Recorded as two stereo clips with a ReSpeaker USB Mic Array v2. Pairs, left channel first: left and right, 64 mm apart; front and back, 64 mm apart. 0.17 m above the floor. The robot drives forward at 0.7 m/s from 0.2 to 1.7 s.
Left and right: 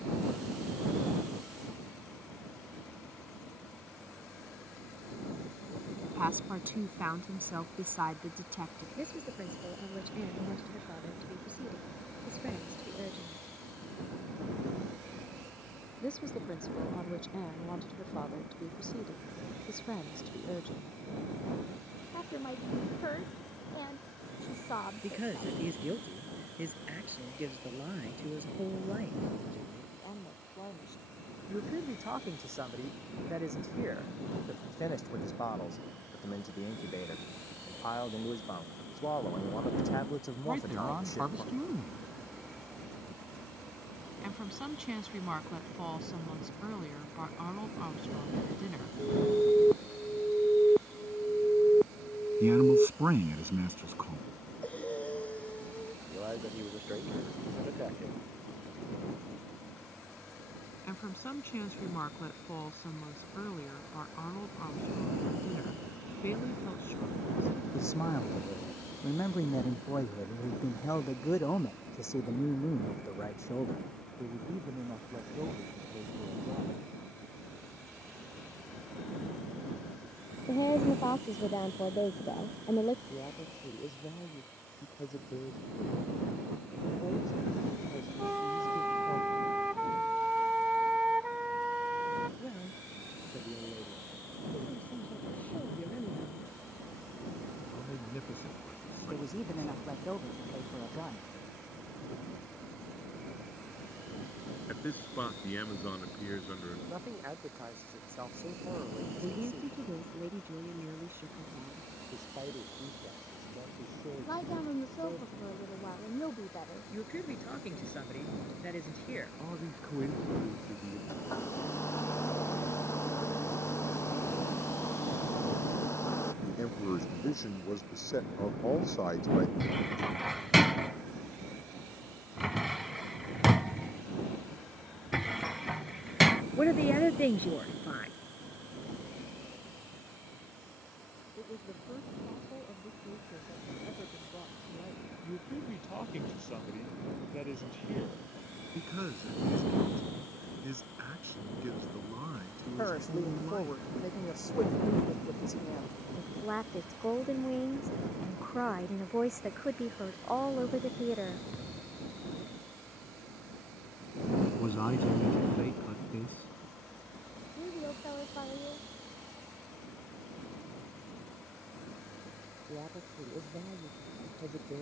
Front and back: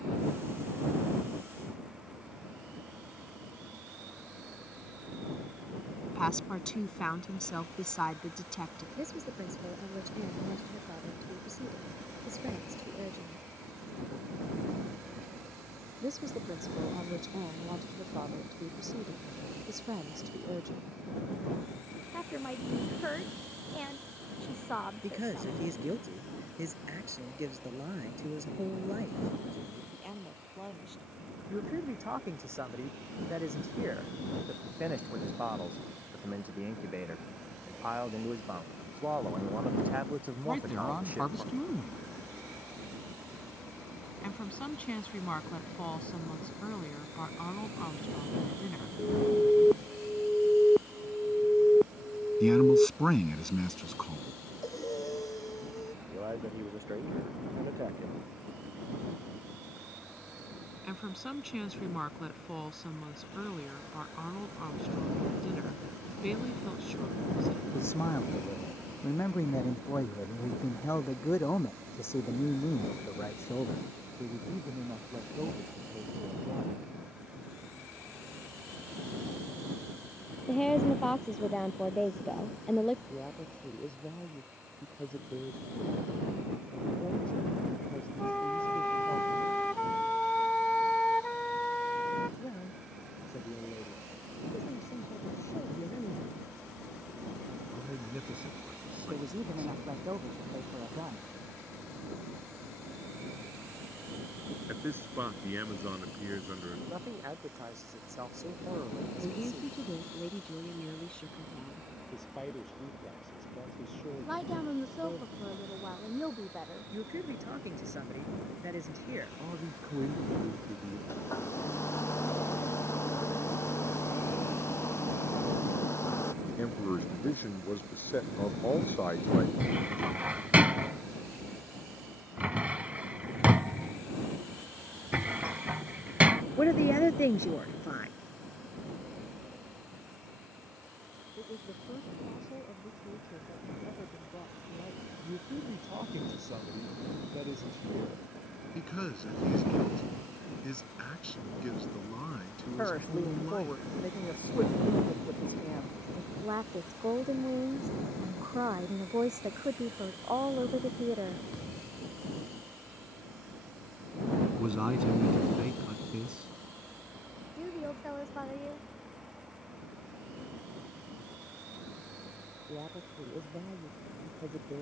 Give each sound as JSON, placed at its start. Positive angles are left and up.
{"t": 6.2, "sound": "a woman speaking", "azimuth_deg": -70}
{"t": 9.0, "sound": "a woman speaking", "azimuth_deg": -155}
{"t": 12.4, "sound": "knocking", "azimuth_deg": -150}
{"t": 16.0, "sound": "a woman speaking", "azimuth_deg": 160}
{"t": 22.1, "sound": "a woman speaking", "azimuth_deg": 80}
{"t": 25.0, "sound": "a man speaking", "azimuth_deg": -150}
{"t": 29.9, "sound": "a woman speaking", "azimuth_deg": 90}
{"t": 31.5, "sound": "a man speaking", "azimuth_deg": -135}
{"t": 34.7, "sound": "a man speaking", "azimuth_deg": 115}
{"t": 40.5, "sound": "a man speaking", "azimuth_deg": -95}
{"t": 44.2, "sound": "a woman speaking", "azimuth_deg": -25}
{"t": 49.0, "sound": "an alarm", "azimuth_deg": 65}
{"t": 52.4, "sound": "a man speaking", "azimuth_deg": -80}
{"t": 54.6, "sound": "breathing", "azimuth_deg": 20}
{"t": 56.0, "sound": "a man speaking", "azimuth_deg": -150}
{"t": 60.8, "sound": "a woman speaking", "azimuth_deg": 95}
{"t": 67.7, "sound": "a man speaking", "azimuth_deg": 45}
{"t": 74.2, "sound": "a man speaking", "azimuth_deg": -135}
{"t": 80.5, "sound": "a woman speaking", "azimuth_deg": 80}
{"t": 83.1, "sound": "a woman speaking", "azimuth_deg": 70}
{"t": 88.2, "sound": "a flute", "azimuth_deg": -50}
{"t": 92.4, "sound": "a man speaking", "azimuth_deg": 30}
{"t": 97.7, "sound": "a man speaking", "azimuth_deg": 125}
{"t": 99.1, "sound": "a man speaking", "azimuth_deg": 180}
{"t": 104.7, "sound": "a man speaking", "azimuth_deg": 140}
{"t": 106.9, "sound": "a man speaking", "azimuth_deg": -145}
{"t": 109.2, "sound": "a woman speaking", "azimuth_deg": -65}
{"t": 112.1, "sound": "a man speaking", "azimuth_deg": -85}
{"t": 114.3, "sound": "a woman speaking", "azimuth_deg": 95}
{"t": 116.9, "sound": "a man speaking", "azimuth_deg": 160}
{"t": 119.4, "sound": "a man speaking", "azimuth_deg": -165}
{"t": 121.1, "sound": "a hair dryer", "azimuth_deg": 45}
{"t": 126.4, "sound": "a man speaking", "azimuth_deg": 60}
{"t": 129.6, "sound": "a cupboard door", "azimuth_deg": -175}
{"t": 136.6, "sound": "a woman speaking", "azimuth_deg": 35}
{"t": 141.4, "sound": "a woman speaking", "azimuth_deg": 25}
{"t": 145.2, "sound": "a man speaking", "azimuth_deg": 165}
{"t": 148.7, "sound": "a man speaking", "azimuth_deg": -70}
{"t": 152.8, "sound": "a woman speaking", "azimuth_deg": 65}
{"t": 156.2, "sound": "a woman speaking", "azimuth_deg": 180}
{"t": 161.5, "sound": "a thud", "azimuth_deg": -155}
{"t": 164.6, "sound": "a man speaking", "azimuth_deg": 120}
{"t": 167.6, "sound": "a woman speaking", "azimuth_deg": 90}
{"t": 172.7, "sound": "a woman speaking", "azimuth_deg": -125}